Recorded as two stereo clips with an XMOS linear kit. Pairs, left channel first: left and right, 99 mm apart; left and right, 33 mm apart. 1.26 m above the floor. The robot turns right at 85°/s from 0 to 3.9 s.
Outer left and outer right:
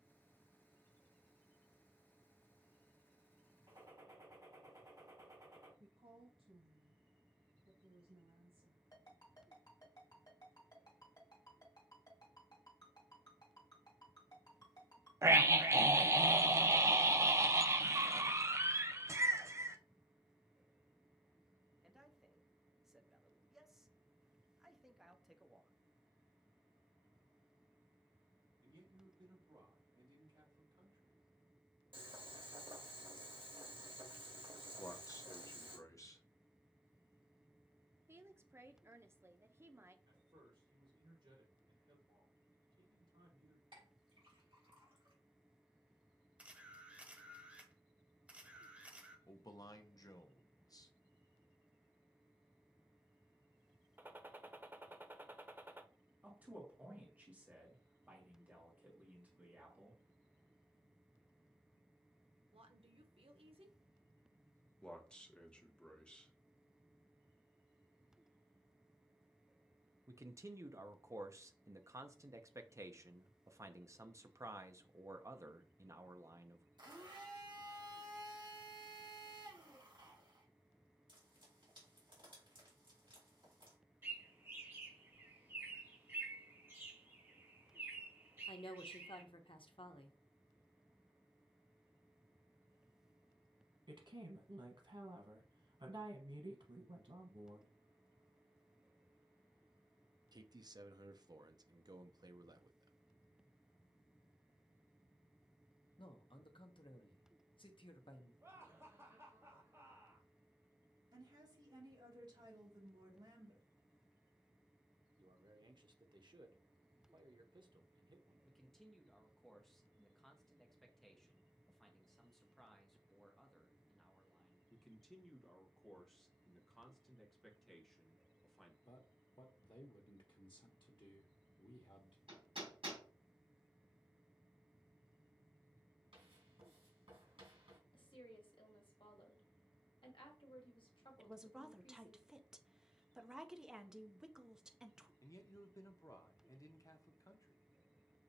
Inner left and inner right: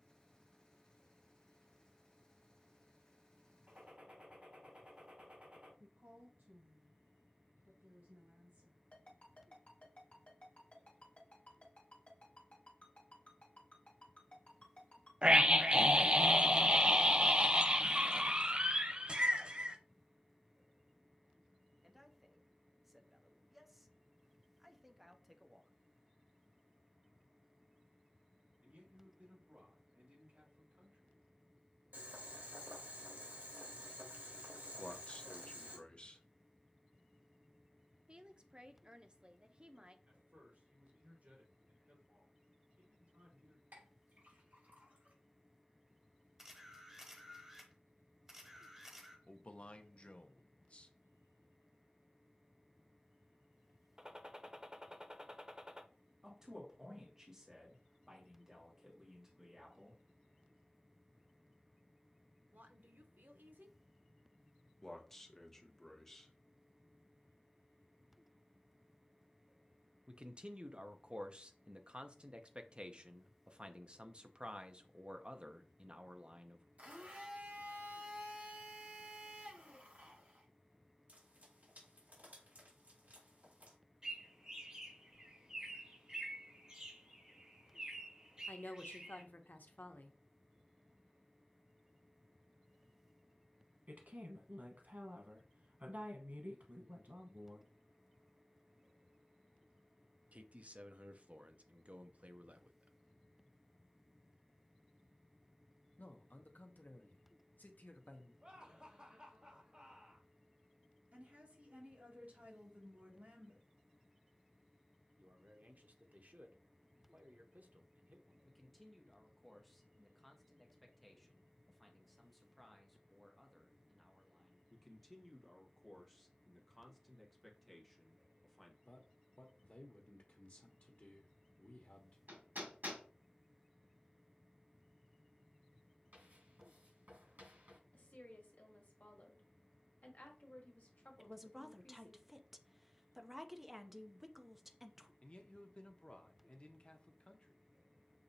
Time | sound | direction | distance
3.7 | a gunshot | 60° right (ahead or behind) | 3 m
5.8 | a woman speaking | 75° right (ahead or behind) | 1.1 m
8.9 | a ringtone | 45° left (ahead or behind) | 1.7 m
15.2 | a scream | 30° right (ahead or behind) | 0.6 m
21.8 | a man speaking | 5° right (ahead or behind) | 0.7 m
28.6 | a man speaking | 55° right (ahead or behind) | 1.9 m
31.9 | boiling | 70° right (ahead or behind) | 1.3 m
34.8 | a man speaking | 35° left (ahead or behind) | 0.7 m
38.1 | a woman speaking | 25° right (ahead or behind) | 0.5 m
40.0 | a man speaking | 65° right (ahead or behind) | 3.5 m
43.7 | a clink | 70° right (ahead or behind) | 3 m
46.4 | a camera shutter | 15° right (ahead or behind) | 1.0 m
49.3 | a man speaking | 40° left (ahead or behind) | 0.7 m
54.0 | a gunshot | 20° right (ahead or behind) | 0.5 m
56.2 | a man speaking | 15° right (ahead or behind) | 1.7 m
62.5 | a woman speaking | 85° right | 0.9 m
64.8 | a man speaking | 10° left (ahead or behind) | 0.9 m
70.1 | a man speaking | 35° right (ahead or behind) | 0.6 m
76.8 | a blender | 50° right (ahead or behind) | 1.4 m
81.1 | frying | 60° right (ahead or behind) | 3 m
84.0 | a bird | 25° right (ahead or behind) | 1.6 m
88.5 | a woman speaking | 70° left (ahead or behind) | 0.7 m
93.9 | a woman speaking | 65° right (ahead or behind) | 1.0 m
100.3 | a man speaking | 45° right (ahead or behind) | 0.5 m
106.0 | a man speaking | 60° left (ahead or behind) | 0.7 m
108.4 | laughter | 30° right (ahead or behind) | 2 m
111.1 | a woman speaking | 55° right (ahead or behind) | 2.5 m
115.2 | a man speaking | 55° right (ahead or behind) | 0.8 m
118.5 | a man speaking | 5° left (ahead or behind) | 0.9 m
124.7 | a man speaking | centre (ahead or behind) | 1.2 m
128.8 | a man speaking | 60° left (ahead or behind) | 0.8 m
132.3 | hammering | 80° right | 2.5 m
136.1 | writing | 70° right (ahead or behind) | 3 m
137.9 | a woman speaking | 60° left (ahead or behind) | 1.3 m
141.2 | a woman speaking | 5° right (ahead or behind) | 0.6 m
145.2 | a man speaking | 35° left (ahead or behind) | 0.6 m